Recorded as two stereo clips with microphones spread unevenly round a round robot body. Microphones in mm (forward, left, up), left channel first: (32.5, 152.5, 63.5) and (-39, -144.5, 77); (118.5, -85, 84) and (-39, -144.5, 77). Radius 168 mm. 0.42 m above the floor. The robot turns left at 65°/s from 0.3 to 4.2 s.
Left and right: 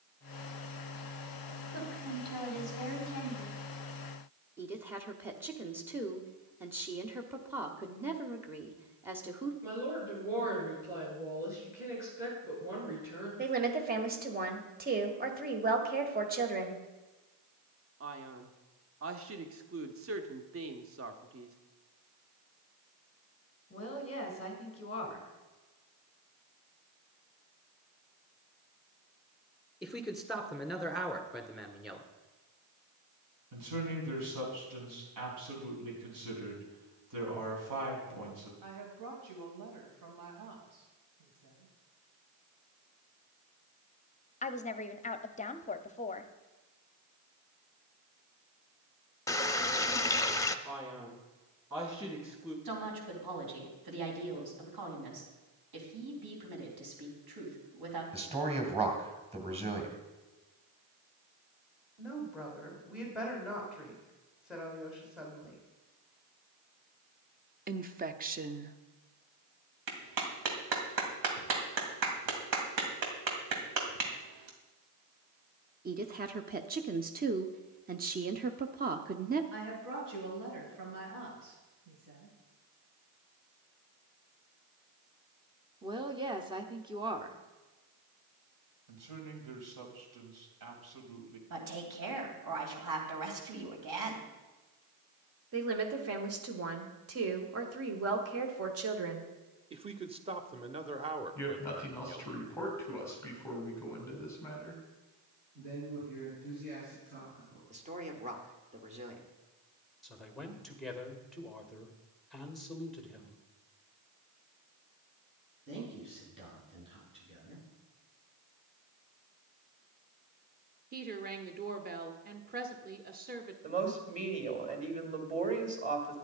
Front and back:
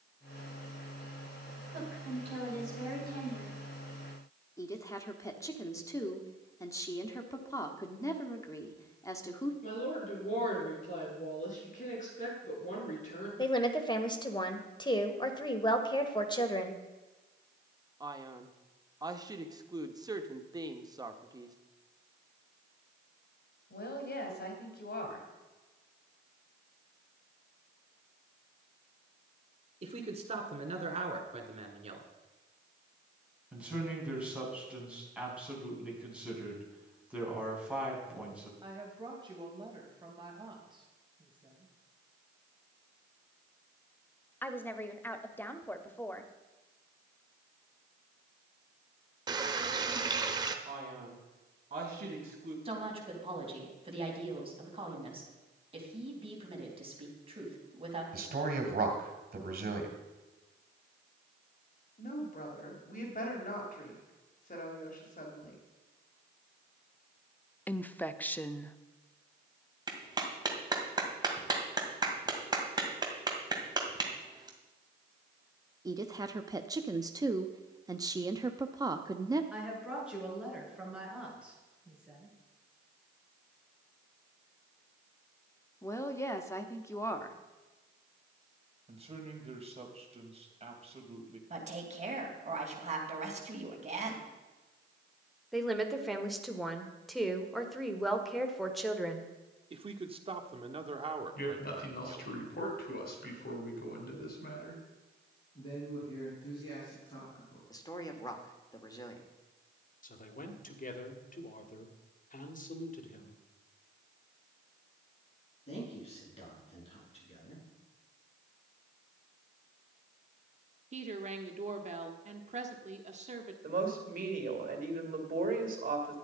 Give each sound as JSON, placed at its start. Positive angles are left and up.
{"t": 1.7, "sound": "a woman speaking", "azimuth_deg": 140, "distance_m": 3.5}
{"t": 4.6, "sound": "a woman speaking", "azimuth_deg": -25, "distance_m": 1.4}
{"t": 9.6, "sound": "a woman speaking", "azimuth_deg": -20, "distance_m": 6.5}
{"t": 13.4, "sound": "a woman speaking", "azimuth_deg": -45, "distance_m": 1.7}
{"t": 18.0, "sound": "a man speaking", "azimuth_deg": -105, "distance_m": 1.2}
{"t": 23.7, "sound": "a woman speaking", "azimuth_deg": 10, "distance_m": 2.5}
{"t": 29.8, "sound": "a man speaking", "azimuth_deg": 165, "distance_m": 1.7}
{"t": 33.5, "sound": "a man speaking", "azimuth_deg": -75, "distance_m": 5.0}
{"t": 38.6, "sound": "a woman speaking", "azimuth_deg": -100, "distance_m": 3.5}
{"t": 44.4, "sound": "a woman speaking", "azimuth_deg": 90, "distance_m": 0.8}
{"t": 49.3, "sound": "a running tap", "azimuth_deg": 150, "distance_m": 0.7}
{"t": 50.6, "sound": "a man speaking", "azimuth_deg": 175, "distance_m": 2.0}
{"t": 52.6, "sound": "a woman speaking", "azimuth_deg": -105, "distance_m": 3.5}
{"t": 58.1, "sound": "a man speaking", "azimuth_deg": -175, "distance_m": 2.5}
{"t": 62.0, "sound": "a woman speaking", "azimuth_deg": -15, "distance_m": 2.5}
{"t": 67.7, "sound": "a woman speaking", "azimuth_deg": -55, "distance_m": 0.8}
{"t": 69.9, "sound": "a clap", "azimuth_deg": -95, "distance_m": 2.0}
{"t": 75.8, "sound": "a woman speaking", "azimuth_deg": -125, "distance_m": 0.8}
{"t": 79.5, "sound": "a woman speaking", "azimuth_deg": -75, "distance_m": 5.5}
{"t": 85.8, "sound": "a woman speaking", "azimuth_deg": -40, "distance_m": 1.2}
{"t": 88.9, "sound": "a man speaking", "azimuth_deg": -110, "distance_m": 3.0}
{"t": 91.5, "sound": "a woman speaking", "azimuth_deg": -115, "distance_m": 3.0}
{"t": 95.5, "sound": "a woman speaking", "azimuth_deg": -70, "distance_m": 1.7}
{"t": 99.7, "sound": "a man speaking", "azimuth_deg": -165, "distance_m": 1.1}
{"t": 101.3, "sound": "a man speaking", "azimuth_deg": -5, "distance_m": 3.0}
{"t": 105.5, "sound": "a man speaking", "azimuth_deg": -40, "distance_m": 4.5}
{"t": 107.7, "sound": "a man speaking", "azimuth_deg": -40, "distance_m": 1.8}
{"t": 110.0, "sound": "a man speaking", "azimuth_deg": -10, "distance_m": 1.8}
{"t": 115.7, "sound": "a man speaking", "azimuth_deg": -30, "distance_m": 6.5}
{"t": 120.9, "sound": "a woman speaking", "azimuth_deg": -155, "distance_m": 1.4}
{"t": 123.6, "sound": "a woman speaking", "azimuth_deg": -165, "distance_m": 2.0}